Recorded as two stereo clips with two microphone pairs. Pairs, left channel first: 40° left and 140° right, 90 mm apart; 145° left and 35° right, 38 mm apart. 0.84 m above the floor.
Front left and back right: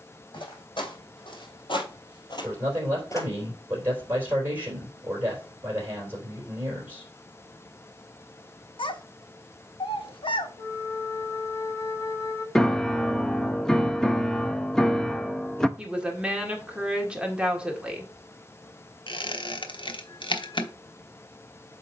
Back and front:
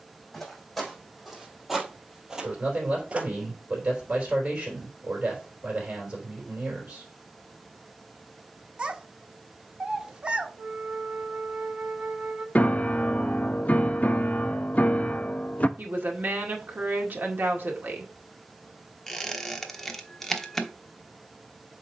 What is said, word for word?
There was nothing left for me but death by starvation or death by the hands of mutineers. He was a man of courage, undoubtedly.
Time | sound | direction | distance
0.3 | footsteps | 60° left | 2.5 m
2.4 | a man speaking | 75° right | 3.5 m
8.8 | a child speaking | 25° left | 1.1 m
10.6 | a flute | 5° right | 1.5 m
12.6 | a piano | 120° left | 0.6 m
15.8 | a woman speaking | 60° right | 1.8 m
19.1 | a squeak | 65° left | 1.0 m